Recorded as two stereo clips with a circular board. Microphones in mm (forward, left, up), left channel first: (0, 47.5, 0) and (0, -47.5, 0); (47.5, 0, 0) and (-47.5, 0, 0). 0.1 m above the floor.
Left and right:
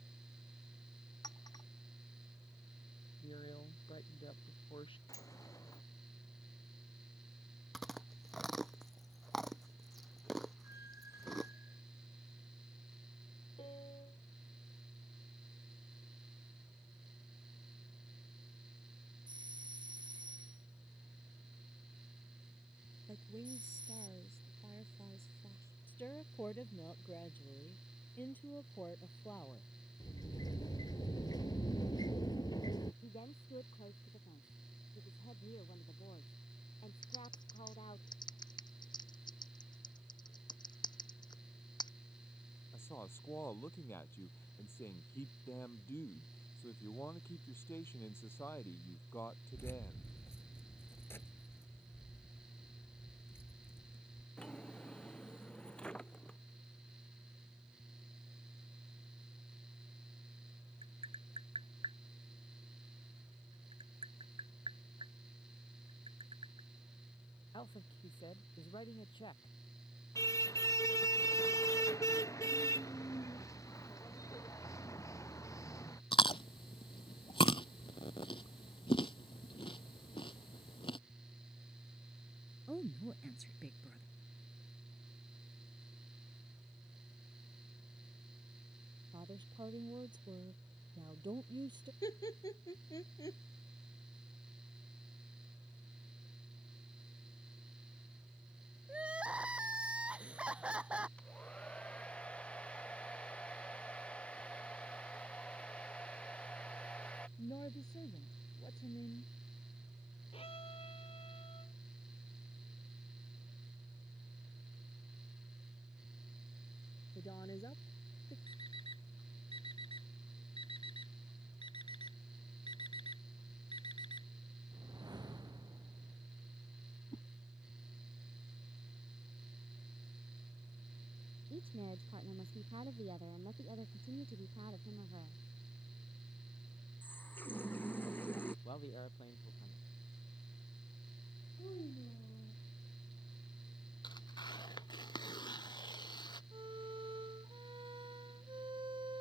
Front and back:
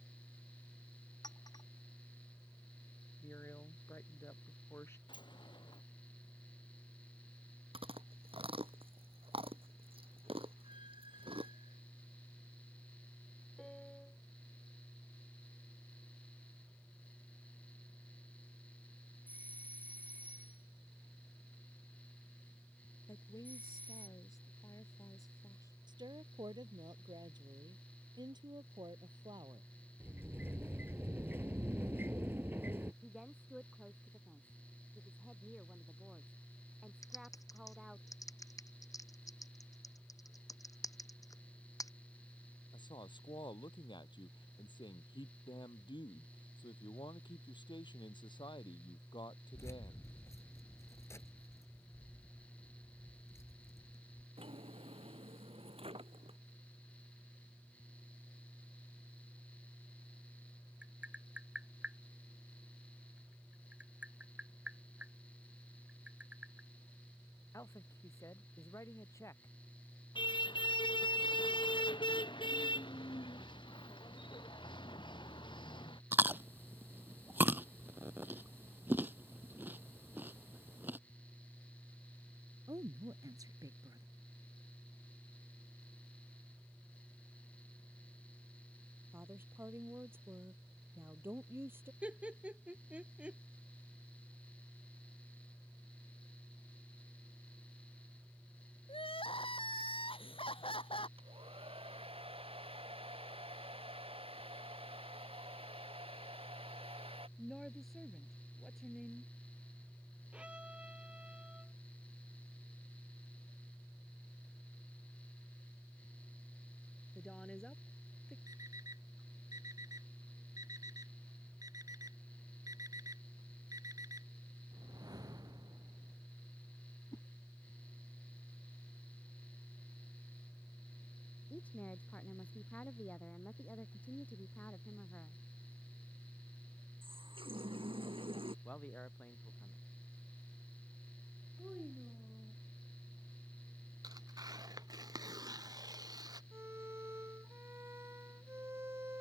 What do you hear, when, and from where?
1.2 s a clink: 45° left
3.2 s a woman speaking: 65° left
5.1 s a sliding door: 35° left
7.7 s chewing: straight behind
10.6 s a squeak: 150° right
13.6 s a piano: 85° left
19.3 s a doorbell: 110° right
23.1 s a woman speaking: 40° right
25.9 s a woman speaking: 160° left
30.0 s a sliding door: 115° left
33.0 s a woman speaking: 95° left
37.0 s typing on a keyboard: 50° left
42.7 s a woman speaking: 25° left
49.5 s keys jangling: 40° left
54.4 s a drawer: 170° left
60.8 s tapping: 105° right
67.5 s a man speaking: 60° left
70.2 s a car horn: 35° left
76.1 s chewing: 110° left
82.7 s a woman speaking: straight behind
89.1 s a woman speaking: 115° right
92.0 s laughter: 110° left
98.9 s crying: 10° right
101.2 s a hair dryer: 170° left
107.4 s a woman speaking: 90° left
110.3 s a violin: 100° left
117.2 s a woman speaking: 80° left
118.5 s an alarm clock: 125° left
124.7 s a whoosh: 135° right
127.1 s a whoosh: 50° left
131.5 s a woman speaking: 75° right
137.0 s a running tap: 160° left
138.7 s a man speaking: 75° left
141.6 s a child speaking: 95° left
144.0 s tearing paper: 130° left
146.5 s a violin: 115° right